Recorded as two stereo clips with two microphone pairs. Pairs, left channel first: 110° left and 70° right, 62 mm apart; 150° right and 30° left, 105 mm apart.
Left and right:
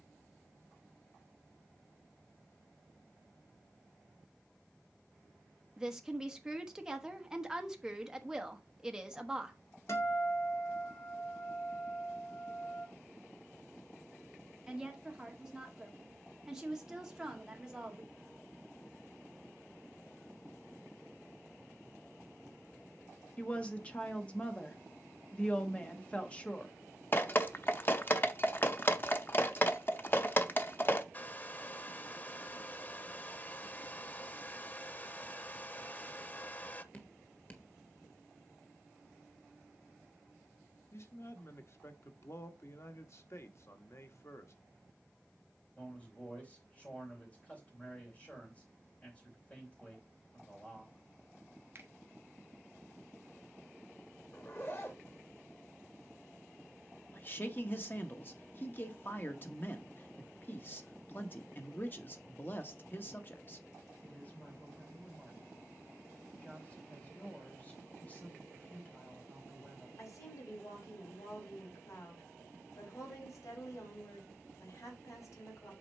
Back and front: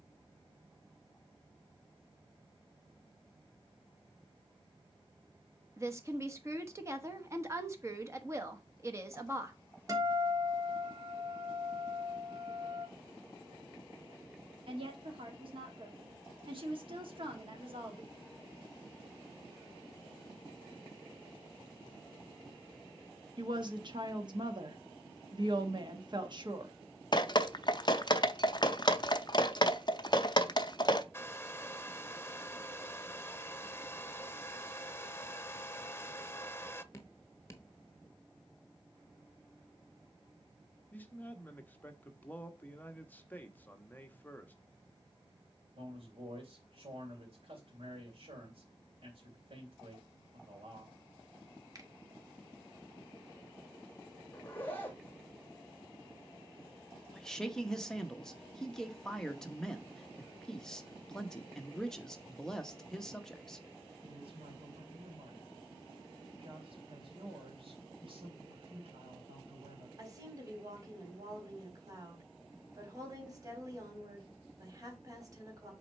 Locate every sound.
5.8 s a woman speaking: straight ahead, 1.1 m
9.9 s a guitar: 80° left, 2.0 m
14.7 s a woman speaking: 10° left, 1.8 m
23.4 s a woman speaking: 50° left, 1.2 m
27.1 s dripping: 165° left, 0.6 m
31.1 s a hair dryer: 155° left, 0.6 m
36.9 s dripping: 165° left, 1.0 m
40.9 s a man speaking: 140° left, 1.0 m
45.7 s a man speaking: 45° left, 3 m
51.8 s a finger snap: 20° right, 1.4 m
54.3 s a zipper: 145° left, 1.5 m
57.1 s a man speaking: 130° left, 1.0 m
64.0 s a woman speaking: 45° left, 3 m
70.0 s a woman speaking: 80° left, 3.5 m